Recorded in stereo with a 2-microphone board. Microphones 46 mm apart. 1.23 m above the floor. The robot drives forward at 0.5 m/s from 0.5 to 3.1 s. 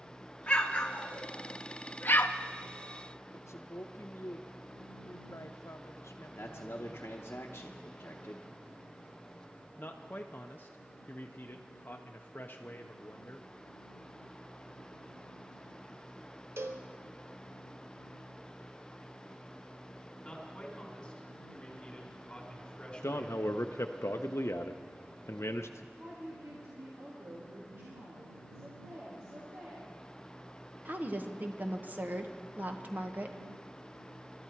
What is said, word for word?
That's another transaction rejected. Not quite honest, he repeated, caught in a fresh wave of wonder. Not quite honest, he repeated, caught in a fresh John, wave however, kept doggedly at it and managed to... Patty doesn't think them absurd, laughed Margaret.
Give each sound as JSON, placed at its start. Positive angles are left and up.
{"t": 0.5, "sound": "an explosion", "side_deg": 25, "distance_m": 1.2}
{"t": 3.3, "sound": "a woman speaking", "side_deg": 80, "distance_m": 0.7}
{"t": 6.2, "sound": "a man speaking", "side_deg": 60, "distance_m": 0.9}
{"t": 9.8, "sound": "a man speaking", "side_deg": 40, "distance_m": 0.7}
{"t": 16.6, "sound": "a cowbell", "side_deg": -65, "distance_m": 0.9}
{"t": 20.2, "sound": "a man speaking", "side_deg": 15, "distance_m": 3.5}
{"t": 23.0, "sound": "a man speaking", "side_deg": 75, "distance_m": 0.5}
{"t": 26.0, "sound": "a woman speaking", "side_deg": -65, "distance_m": 2.5}
{"t": 30.9, "sound": "a woman speaking", "side_deg": -40, "distance_m": 1.1}